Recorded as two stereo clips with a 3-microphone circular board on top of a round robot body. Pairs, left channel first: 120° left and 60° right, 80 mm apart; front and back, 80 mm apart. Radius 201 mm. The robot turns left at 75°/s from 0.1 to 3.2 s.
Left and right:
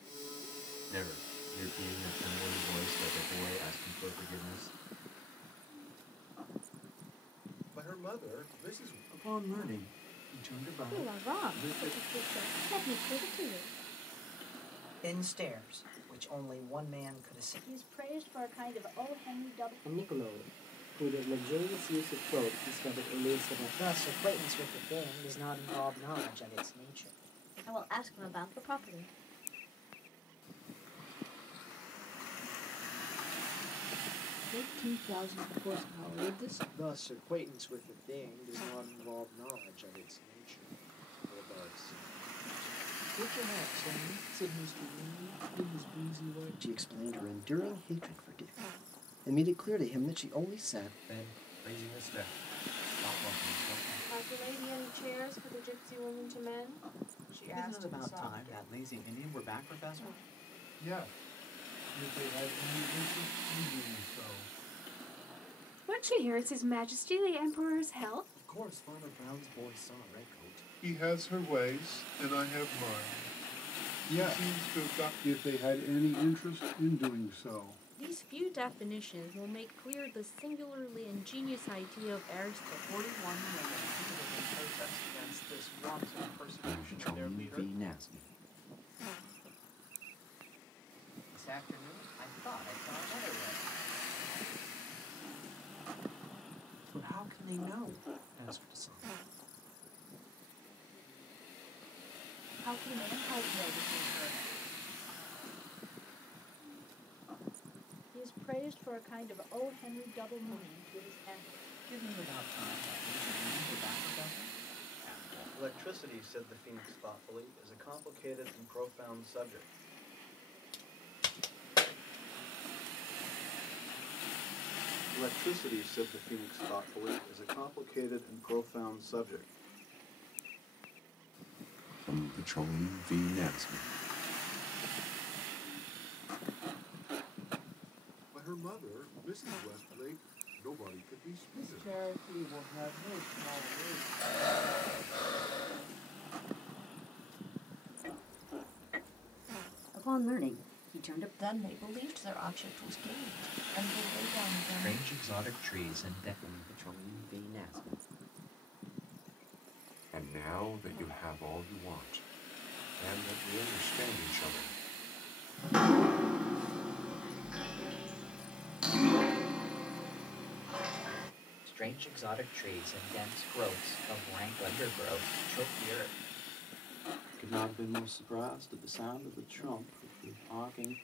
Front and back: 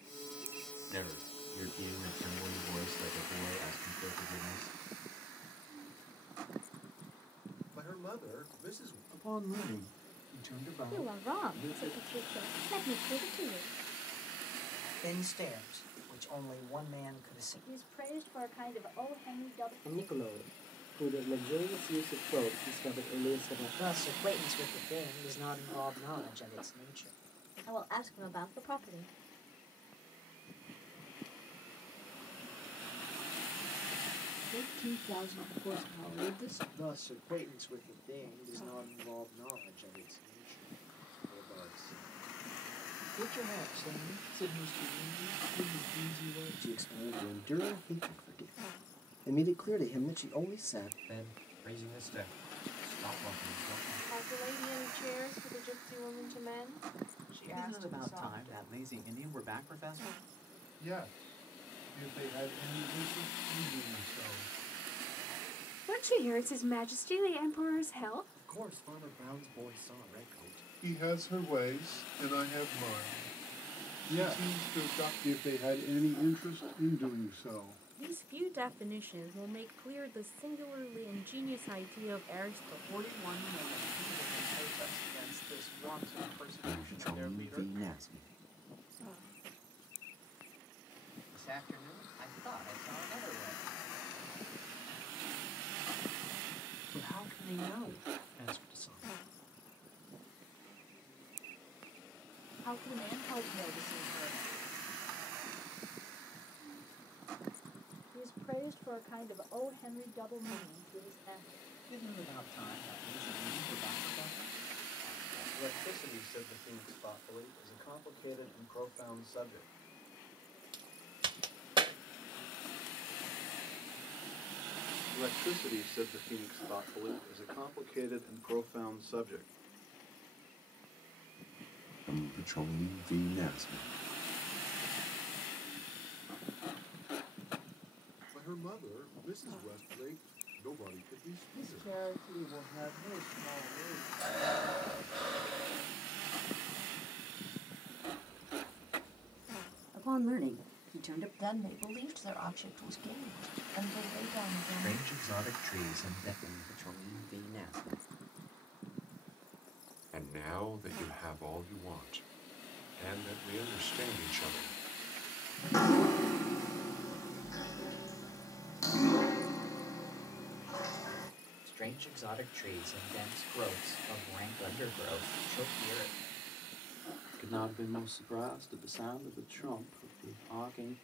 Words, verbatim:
Never. You're repeating a trembling voice like a boy asking for forgiveness. But her mother, Missus Upon learning, he turned about. You are wrong, such a creature. Let me prove it to you. Thin stairs, which only one man could ascend. He is praised for a kind of O. Henry W. Niccolo, who the luxurious use of clothes discovered earlier several. Thus, acquaintance with the thing does not involve knowledge of its nature. I will ask him about the property. Fifteen thousand horsepower. This. Thus, acquaintance with the thing does not involve knowledge of its nature. Put your hat, son, said Mister Williams. She explained her enduring hatred for Dick, and made it clear to him that she only sat. Then, raising a step, not walking. Are the lady any chairs for the gypsy woman to mend? She asked. Isn't it about time that lazy Indian were back, Professor? Yeah. If they had any interest in doing so. What's she here? It's His Majesty the Emperor's health? Of course, Farmer Brown's boy saw Redcoat. He has her ways, and I have mine. Yes. She seems to have got if they had any interest in doing so. These few definitions will make clear the singularly ingenious idea of Aristotle. Forty-one women in protest against this wanton persecution of their leader. This afternoon, I thought I saw another one. But how can they know? Asked the son. How can an empire know this is her? He is praised for a kind of O. Henry double meaning to his ethic. Isn't it about time that we should use the doctor? Electricity, said the Phoenix thoughtfully, is a complicated and profound subject. Electricity, said the Phoenix thoughtfully, is a complicated and profound subject. From Petroleum v. Nasmyth. But her mother, Missus Westlake, nobody could be sweeter. Miss Charity will have no small words. Upon learning, he turned up. Then they believed their object was gained, and they lay down again. Strange exotic trees and deafening Petroleum v. Nasmyth. And now that you have all you want, and that we understand each other. Strange exotic trees and dense growths of rank undergrowth choke the earth. Could not have been more surprised at the sound of the trump of the arcing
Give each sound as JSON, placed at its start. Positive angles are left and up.
{"t": 0.9, "sound": "a man speaking", "azimuth_deg": -120, "distance_m": 1.6}
{"t": 7.7, "sound": "a man speaking", "azimuth_deg": 60, "distance_m": 1.8}
{"t": 9.1, "sound": "a woman speaking", "azimuth_deg": 15, "distance_m": 1.9}
{"t": 10.9, "sound": "a woman speaking", "azimuth_deg": -100, "distance_m": 0.8}
{"t": 15.0, "sound": "a man speaking", "azimuth_deg": 10, "distance_m": 1.9}
{"t": 17.7, "sound": "a woman speaking", "azimuth_deg": -15, "distance_m": 1.3}
{"t": 19.9, "sound": "a man speaking", "azimuth_deg": -50, "distance_m": 1.0}
{"t": 23.8, "sound": "a man speaking", "azimuth_deg": 75, "distance_m": 1.5}
{"t": 27.7, "sound": "a woman speaking", "azimuth_deg": 45, "distance_m": 1.6}
{"t": 34.5, "sound": "a woman speaking", "azimuth_deg": -35, "distance_m": 1.5}
{"t": 36.8, "sound": "a man speaking", "azimuth_deg": 40, "distance_m": 1.5}
{"t": 43.2, "sound": "a woman speaking", "azimuth_deg": -60, "distance_m": 1.2}
{"t": 46.6, "sound": "a man speaking", "azimuth_deg": 20, "distance_m": 1.1}
{"t": 51.1, "sound": "a man speaking", "azimuth_deg": 65, "distance_m": 2.0}
{"t": 54.1, "sound": "a woman speaking", "azimuth_deg": 65, "distance_m": 1.6}
{"t": 57.5, "sound": "a man speaking", "azimuth_deg": 145, "distance_m": 1.1}
{"t": 60.8, "sound": "a man speaking", "azimuth_deg": 65, "distance_m": 1.9}
{"t": 65.9, "sound": "a woman speaking", "azimuth_deg": -25, "distance_m": 1.2}
{"t": 68.3, "sound": "a man speaking", "azimuth_deg": 120, "distance_m": 1.2}
{"t": 70.8, "sound": "a man speaking", "azimuth_deg": 45, "distance_m": 1.7}
{"t": 74.1, "sound": "a man speaking", "azimuth_deg": 65, "distance_m": 1.1}
{"t": 78.0, "sound": "a woman speaking", "azimuth_deg": -170, "distance_m": 0.8}
{"t": 82.9, "sound": "a woman speaking", "azimuth_deg": 50, "distance_m": 1.9}
{"t": 86.6, "sound": "a man speaking", "azimuth_deg": -175, "distance_m": 1.0}
{"t": 91.3, "sound": "a man speaking", "azimuth_deg": 75, "distance_m": 1.6}
{"t": 96.9, "sound": "a man speaking", "azimuth_deg": -70, "distance_m": 1.1}
{"t": 102.6, "sound": "a woman speaking", "azimuth_deg": -10, "distance_m": 1.7}
{"t": 108.1, "sound": "a woman speaking", "azimuth_deg": 45, "distance_m": 1.3}
{"t": 111.9, "sound": "a man speaking", "azimuth_deg": -15, "distance_m": 1.3}
{"t": 115.6, "sound": "a man speaking", "azimuth_deg": 15, "distance_m": 1.5}
{"t": 120.7, "sound": "a crack", "azimuth_deg": 155, "distance_m": 0.6}
{"t": 125.2, "sound": "a man speaking", "azimuth_deg": 115, "distance_m": 1.0}
{"t": 132.1, "sound": "a man speaking", "azimuth_deg": 35, "distance_m": 1.1}
{"t": 138.3, "sound": "a man speaking", "azimuth_deg": 40, "distance_m": 2.0}
{"t": 141.6, "sound": "a man speaking", "azimuth_deg": 5, "distance_m": 2.0}
{"t": 144.2, "sound": "breathing", "azimuth_deg": 90, "distance_m": 1.0}
{"t": 148.0, "sound": "ticking", "azimuth_deg": -5, "distance_m": 1.0}
{"t": 149.9, "sound": "a woman speaking", "azimuth_deg": 160, "distance_m": 1.2}
{"t": 151.4, "sound": "a woman speaking", "azimuth_deg": 20, "distance_m": 1.9}
{"t": 154.7, "sound": "a man speaking", "azimuth_deg": 50, "distance_m": 1.9}
{"t": 156.4, "sound": "a man speaking", "azimuth_deg": -100, "distance_m": 0.9}
{"t": 160.1, "sound": "a man speaking", "azimuth_deg": 90, "distance_m": 1.4}
{"t": 165.6, "sound": "dripping", "azimuth_deg": 15, "distance_m": 0.8}
{"t": 171.7, "sound": "a man speaking", "azimuth_deg": 55, "distance_m": 1.5}
{"t": 177.4, "sound": "a man speaking", "azimuth_deg": 60, "distance_m": 1.7}